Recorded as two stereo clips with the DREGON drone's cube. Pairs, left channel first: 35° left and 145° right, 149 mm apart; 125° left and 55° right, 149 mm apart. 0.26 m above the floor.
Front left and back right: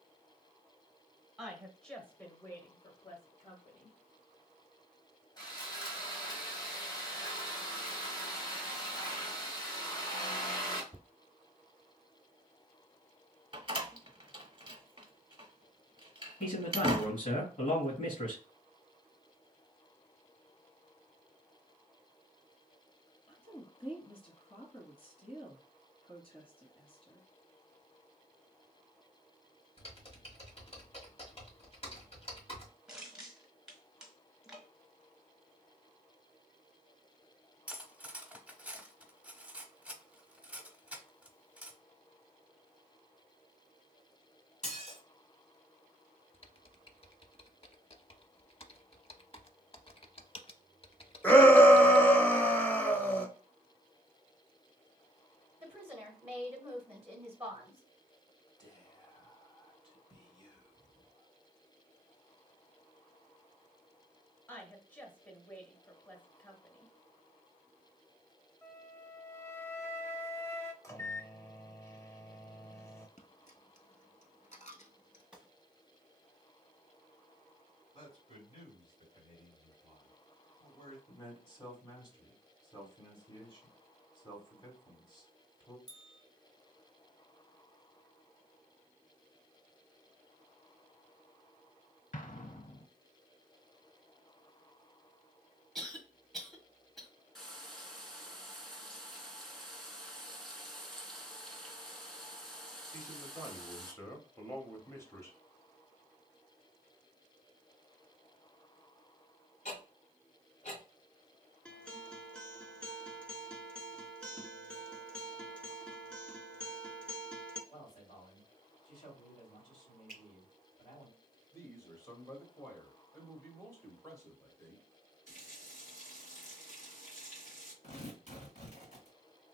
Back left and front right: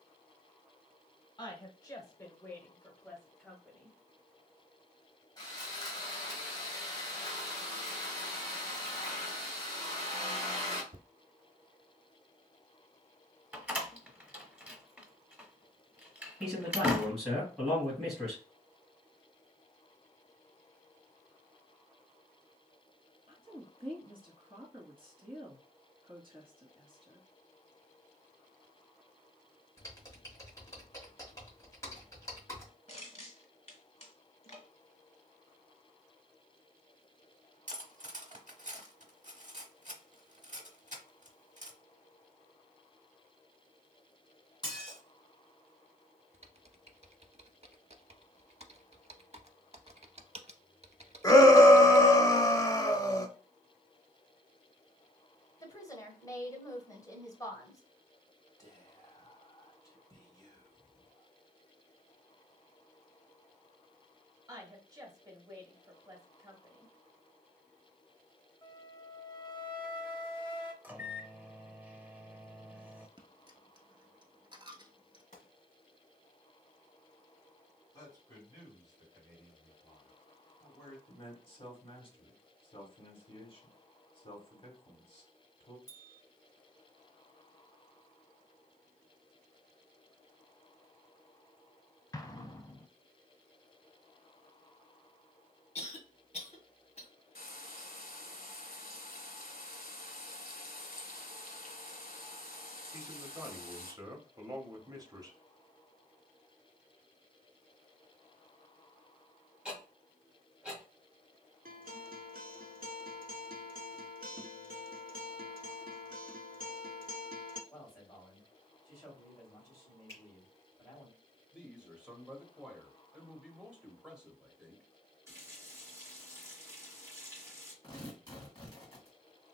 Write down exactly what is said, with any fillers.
I have just been waiting for pleasant company. He's in the dining room, sir, along with mistress. I don't think Mister Crocker would steal, protested Esther. Made a movement in his bonds. Dare to be you. I have just been waiting for pleasant company. That's good news, the Canadian replied. A word that meant self-mastery, self-enunciation, self-forgetfulness. Total He's in the dining room, sir, along with mistress. Well, said Olin, she shall believe as much as she may believe, but I won't. These are sung by the choir, and will be most impressive, I think.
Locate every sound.
1.4 s a woman speaking: 135° left, 1.4 m; by 4.0 s 25° left, 1.6 m
5.4 s sawing: 75° left, 1.9 m
10.9 s a thud: 65° right, 0.7 m
13.5 s a door slam: 125° right, 1.0 m
16.4 s a man speaking: 35° left, 2 m
23.3 s a woman speaking: 5° right, 2.5 m
29.8 s typing on a keyboard: 65° left, 1.6 m
32.9 s crushing: 130° left, 1.4 m
37.7 s cutlery clinking: 65° right, 1.0 m
44.6 s dishes clattering: 65° left, 2.0 m
46.3 s typing on a keyboard: 15° right, 0.5 m
51.2 s a shout: 95° left, 1.0 m
55.6 s a woman speaking: 155° left, 1.0 m
58.6 s whispering: 75° left, 1.6 m
64.5 s a woman speaking: 30° right, 1.0 m
68.6 s a flute: 100° left, 0.7 m
70.8 s a microwave: 5° left, 0.7 m
73.2 s a dropped coin: 5° left, 0.8 m
75.3 s a gunshot: 135° left, 1.1 m
77.9 s a man speaking: 65° left, 2.5 m
81.1 s a man speaking: 85° left, 1.9 m
85.9 s a bell: 70° left, 1.5 m
92.1 s an explosion: 60° left, 0.6 m
95.8 s a cough: 125° left, 1.5 m
97.3 s frying: 120° left, 1.1 m
102.9 s a man speaking: 20° right, 1.2 m
109.7 s ticking: 25° left, 1.6 m
111.7 s a guitar: 45° right, 0.7 m
117.7 s a man speaking: 60° left, 2 m
120.1 s a finger snap: 55° left, 2.0 m
121.5 s a man speaking: 20° left, 1.2 m
125.3 s a running tap: 15° left, 2 m
127.8 s tearing paper: 60° left, 2.5 m